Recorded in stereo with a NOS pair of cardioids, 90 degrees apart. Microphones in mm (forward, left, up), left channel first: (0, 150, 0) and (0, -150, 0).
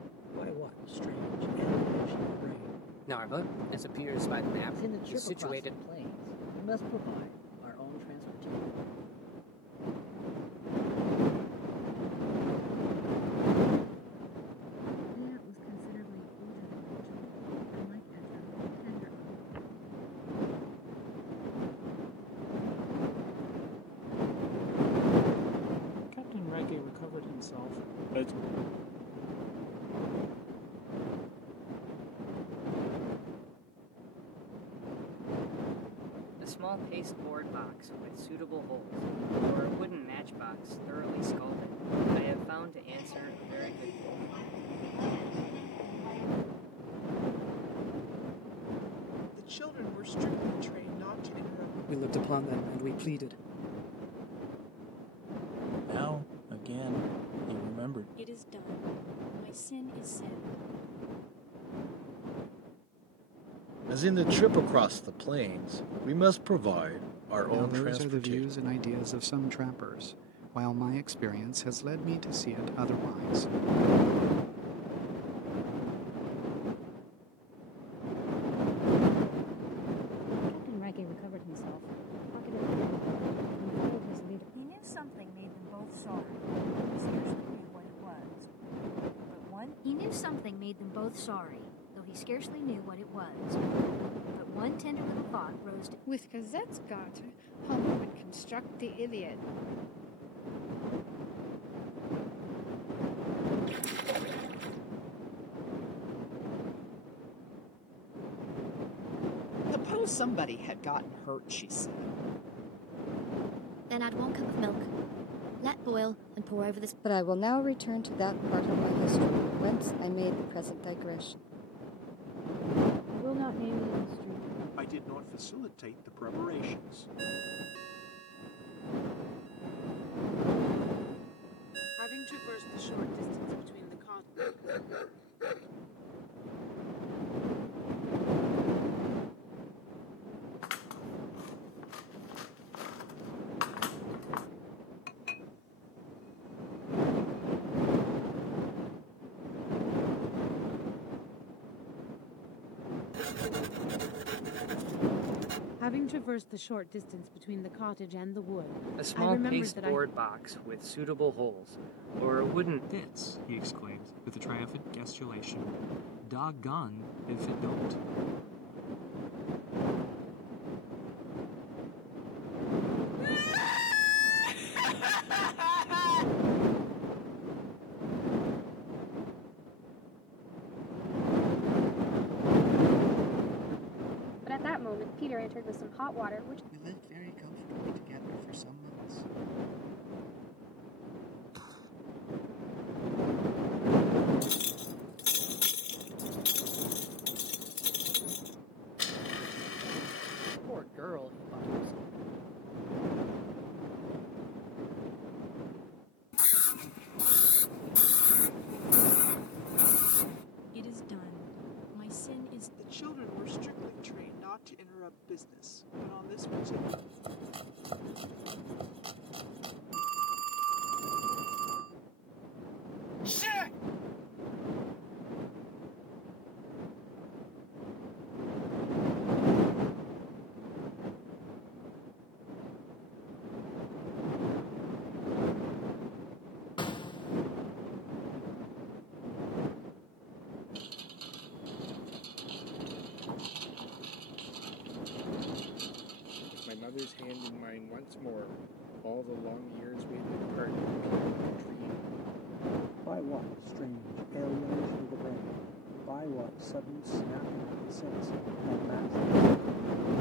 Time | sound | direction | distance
0.4 | a man speaking | 35° left | ?
3.1 | a man speaking | 10° left | ?
4.7 | a man speaking | 45° left | ?
15.1 | a woman speaking | 30° left | ?
19.5 | footsteps | 5° right | ?
26.1 | a woman speaking | 20° left | ?
28.1 | hammering | 30° left | ?
36.4 | a man speaking | 55° right | ?
42.9 | a bird | 70° left | ?
49.4 | a woman speaking | 40° left | ?
51.9 | a man speaking | 25° left | ?
55.9 | a man speaking | 15° right | ?
58.2 | a woman speaking | 25° left | ?
63.9 | a man speaking | 40° right | ?
67.5 | a man speaking | 70° right | ?
80.5 | a woman speaking | 25° left | ?
84.5 | a woman speaking | 10° right | ?
89.8 | a woman speaking | 60° left | ?
96.1 | a woman speaking | 25° left | ?
103.7 | a splash | 35° right | ?
109.7 | a woman speaking | 20° left | ?
113.9 | a woman speaking | 40° right | ?
117.0 | a woman speaking | 15° left | ?
123.1 | a woman speaking | 15° right | ?
124.8 | a man speaking | 65° left | ?
127.2 | a ringtone | 55° right | ?
132.0 | a woman speaking | 40° left | ?
134.4 | a dog barking | 50° left | ?
140.6 | scissors | 45° left | ?
145.1 | dishes clattering | 35° left | ?
153.1 | writing | 40° right | ?
155.8 | a woman speaking | 35° left | ?
159.0 | a man speaking | 50° right | ?
162.9 | a man speaking | 55° left | ?
173.2 | crying | 60° left | ?
184.5 | a woman speaking | straight ahead | ?
186.7 | a man speaking | 25° right | ?
191.6 | a gunshot | 10° right | ?
194.4 | a clink | 60° left | ?
199.0 | a blender | 40° left | ?
200.7 | a man speaking | 5° right | ?
206.3 | a scream | 60° left | ?
210.7 | a woman speaking | 50° left | ?
212.8 | a woman speaking | 55° left | ?
216.9 | chopping | 15° right | ?
219.9 | a phone ringing | 65° right | ?
223.2 | a shout | 5° left | ?
236.8 | an explosion | 15° left | ?
240.8 | dripping | 50° right | ?
246.5 | a man speaking | 30° left | ?
253.1 | a man speaking | 10° left | ?